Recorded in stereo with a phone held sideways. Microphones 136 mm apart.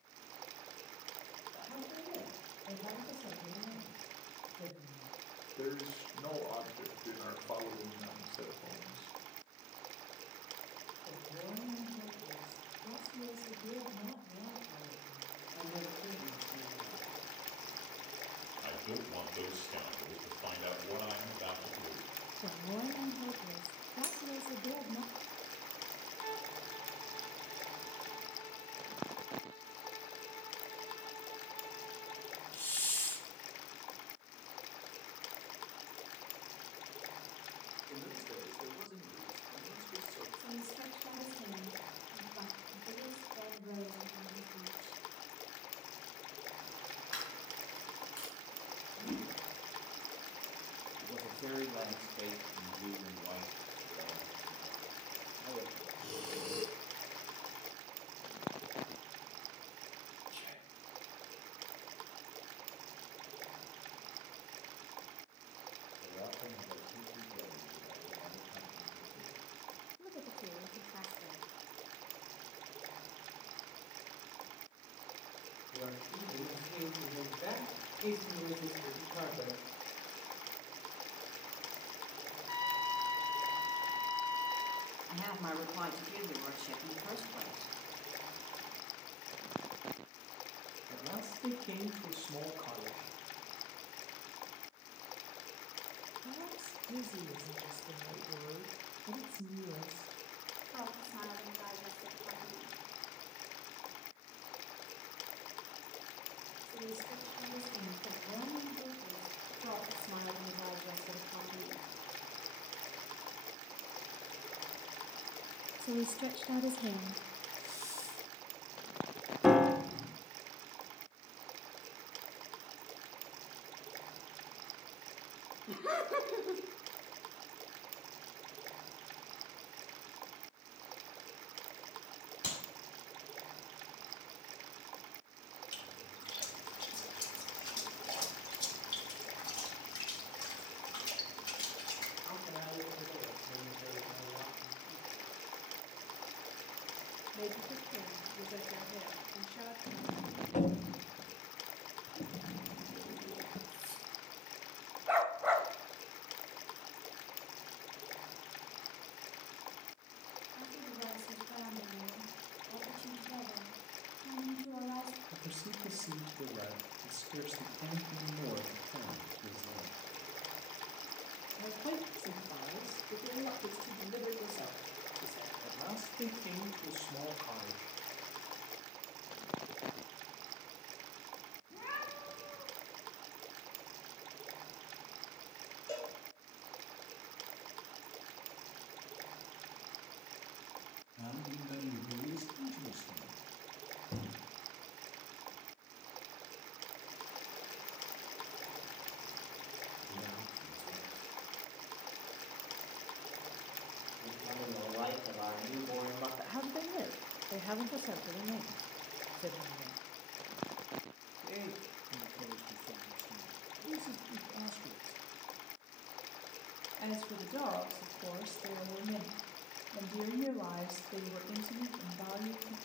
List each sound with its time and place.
1.5 s a woman speaking: 20° left (ahead or behind), 2.5 m; by 5.2 s 55° left (ahead or behind), 4.5 m
5.6 s a man speaking: 35° left (ahead or behind), 1.3 m
11.1 s a woman speaking: 25° left (ahead or behind), 4 m
15.5 s a woman speaking: 15° left (ahead or behind), 2 m
18.6 s a man speaking: 60° right (ahead or behind), 1.7 m
22.4 s a woman speaking: 40° left (ahead or behind), 0.7 m
24.0 s cutlery clinking: 15° right (ahead or behind), 0.5 m
26.2 s a violin: 45° left (ahead or behind), 3 m
32.5 s a hiss: 15° left (ahead or behind), 1.1 m
37.9 s a man speaking: 5° left (ahead or behind), 2 m
40.4 s a woman speaking: 50° right (ahead or behind), 2.5 m
47.1 s a dropped coin: 20° left (ahead or behind), 5 m
49.0 s a whoosh: 50° left (ahead or behind), 4 m
51.0 s a man speaking: 35° right (ahead or behind), 1.1 m
56.0 s breathing: 10° left (ahead or behind), 3.5 m
60.3 s whispering: 55° right (ahead or behind), 2 m
66.0 s a man speaking: 65° left (ahead or behind), 3.5 m
70.0 s a woman speaking: 15° left (ahead or behind), 0.7 m
75.7 s a man speaking: 35° left (ahead or behind), 3.5 m
82.5 s a trumpet: 30° right (ahead or behind), 1.0 m
85.1 s a woman speaking: centre (ahead or behind), 1.5 m
90.9 s a man speaking: 25° right (ahead or behind), 1.2 m
96.2 s a woman speaking: 40° right (ahead or behind), 1.0 m
100.7 s a woman speaking: 5° right (ahead or behind), 1.8 m
106.7 s a woman speaking: 70° right (ahead or behind), 3 m
108.0 s a woman speaking: 45° left (ahead or behind), 1.8 m
109.6 s a woman speaking: 60° right (ahead or behind), 1.3 m
115.8 s a woman speaking: 35° right (ahead or behind), 0.6 m
117.6 s a hiss: 25° right (ahead or behind), 0.9 m
119.4 s a piano: 5° right (ahead or behind), 0.6 m
125.7 s laughter: 10° right (ahead or behind), 1.2 m
132.4 s a clap: 60° left (ahead or behind), 1.9 m
135.7 s a splash: 30° left (ahead or behind), 1.6 m
142.2 s a man speaking: 55° left (ahead or behind), 4.5 m
147.3 s a woman speaking: 5° right (ahead or behind), 0.9 m
149.9 s a sliding door: 65° left (ahead or behind), 0.5 m
153.7 s keys jangling: 55° left (ahead or behind), 4.5 m
155.1 s a dog barking: 10° right (ahead or behind), 2 m
160.6 s a woman speaking: 50° left (ahead or behind), 1.6 m
165.3 s a man speaking: 60° right (ahead or behind), 1.3 m
171.6 s a man speaking: 65° left (ahead or behind), 1.7 m
175.6 s a man speaking: 20° right (ahead or behind), 1.5 m
181.7 s a cat meowing: 25° left (ahead or behind), 2 m
185.9 s a cowbell: 25° left (ahead or behind), 2.5 m
191.2 s a man speaking: 50° left (ahead or behind), 2 m
194.1 s an explosion: 35° left (ahead or behind), 2.5 m
200.1 s a man speaking: 55° left (ahead or behind), 2 m
204.2 s a man speaking: 55° right (ahead or behind), 2 m
206.4 s a woman speaking: 10° right (ahead or behind), 0.6 m
211.4 s a man speaking: 65° right (ahead or behind), 0.8 m
217.0 s a woman speaking: 30° left (ahead or behind), 1.6 m